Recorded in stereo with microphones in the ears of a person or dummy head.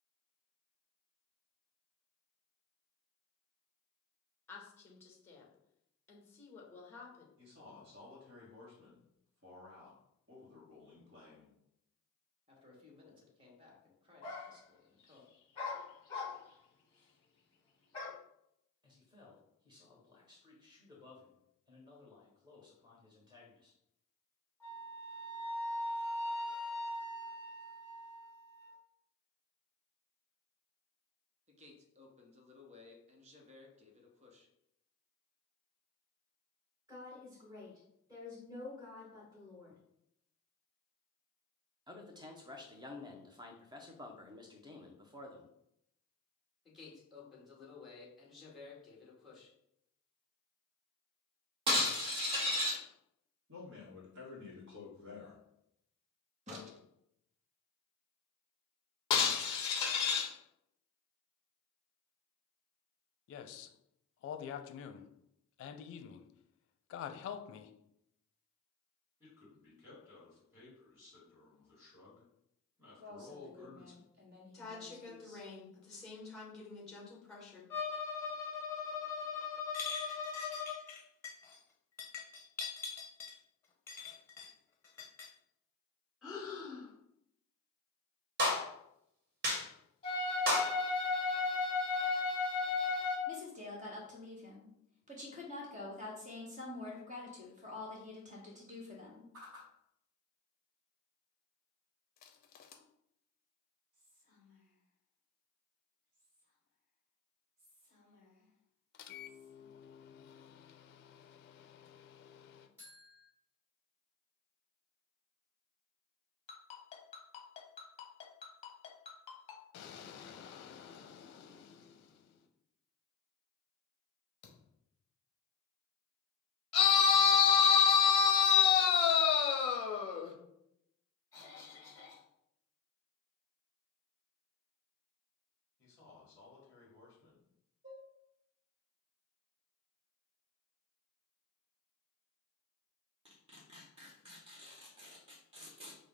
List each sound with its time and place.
4.5 s a woman speaking: 15° left (ahead or behind), 1.2 m
7.4 s a man speaking: 55° right (ahead or behind), 1.0 m
12.5 s a man speaking: 30° right (ahead or behind), 1.1 m
14.2 s a dog barking: 25° left (ahead or behind), 1.8 m
18.8 s a man speaking: 25° right (ahead or behind), 1.4 m
24.6 s a flute: 15° left (ahead or behind), 1.0 m
31.5 s a man speaking: 35° right (ahead or behind), 0.8 m
36.9 s a woman speaking: 20° right (ahead or behind), 1.3 m
41.9 s a man speaking: 20° right (ahead or behind), 0.5 m
46.6 s a man speaking: centre (ahead or behind), 1.8 m
51.7 s breaking glass: 30° right (ahead or behind), 1.0 m
53.5 s a man speaking: 60° right (ahead or behind), 1.1 m
56.5 s a crack: 35° right (ahead or behind), 0.7 m
59.1 s breaking glass: 30° left (ahead or behind), 0.8 m
63.3 s a man speaking: 75° left (ahead or behind), 0.6 m
69.2 s a man speaking: 5° right (ahead or behind), 2.5 m
73.0 s a woman speaking: 50° right (ahead or behind), 1.2 m
74.5 s a woman speaking: 10° left (ahead or behind), 2 m
77.7 s a violin: 15° left (ahead or behind), 0.5 m
79.7 s a clink: 10° left (ahead or behind), 0.7 m
86.2 s breathing: centre (ahead or behind), 1.7 m
88.4 s a clap: 55° right (ahead or behind), 1.0 m
90.0 s a flute: 30° left (ahead or behind), 2.0 m
93.3 s a woman speaking: 35° right (ahead or behind), 0.8 m
99.3 s a whoosh: 65° right (ahead or behind), 0.8 m
102.2 s crushing: 45° left (ahead or behind), 0.5 m
103.9 s whispering: 50° right (ahead or behind), 1.5 m
108.9 s a microwave: 60° left (ahead or behind), 0.5 m
112.8 s a buzzer: 10° right (ahead or behind), 1.9 m
116.5 s a ringtone: 40° left (ahead or behind), 1.2 m
119.7 s an explosion: 65° left (ahead or behind), 0.7 m
124.4 s a thud: 35° left (ahead or behind), 1.0 m
126.7 s a scream: 35° left (ahead or behind), 1.1 m
131.3 s a cough: 20° left (ahead or behind), 2 m
135.8 s a man speaking: 20° left (ahead or behind), 1.9 m
137.8 s dishes clattering: 45° right (ahead or behind), 1.0 m
143.2 s tearing paper: 25° right (ahead or behind), 0.6 m